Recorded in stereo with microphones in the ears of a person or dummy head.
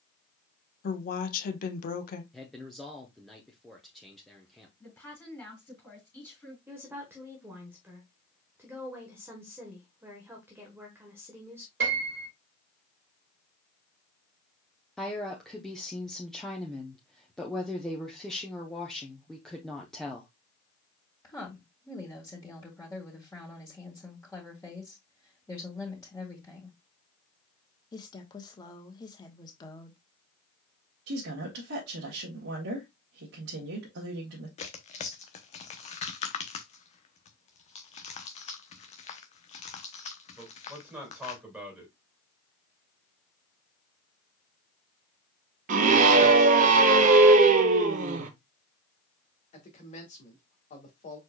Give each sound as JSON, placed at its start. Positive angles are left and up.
{"t": 0.8, "sound": "a woman speaking", "side_deg": 55, "distance_m": 1.1}
{"t": 2.3, "sound": "a man speaking", "side_deg": 5, "distance_m": 0.8}
{"t": 4.8, "sound": "a woman speaking", "side_deg": 5, "distance_m": 3.5}
{"t": 6.7, "sound": "a woman speaking", "side_deg": -15, "distance_m": 1.3}
{"t": 11.8, "sound": "a piano", "side_deg": -70, "distance_m": 2.5}
{"t": 15.0, "sound": "a woman speaking", "side_deg": 5, "distance_m": 0.8}
{"t": 21.2, "sound": "a woman speaking", "side_deg": 15, "distance_m": 1.8}
{"t": 27.9, "sound": "a woman speaking", "side_deg": 30, "distance_m": 1.2}
{"t": 31.1, "sound": "a woman speaking", "side_deg": -75, "distance_m": 1.5}
{"t": 34.6, "sound": "tearing paper", "side_deg": 35, "distance_m": 0.8}
{"t": 40.4, "sound": "a man speaking", "side_deg": -10, "distance_m": 2.5}
{"t": 45.7, "sound": "a scream", "side_deg": -40, "distance_m": 0.9}
{"t": 49.5, "sound": "a man speaking", "side_deg": 35, "distance_m": 1.5}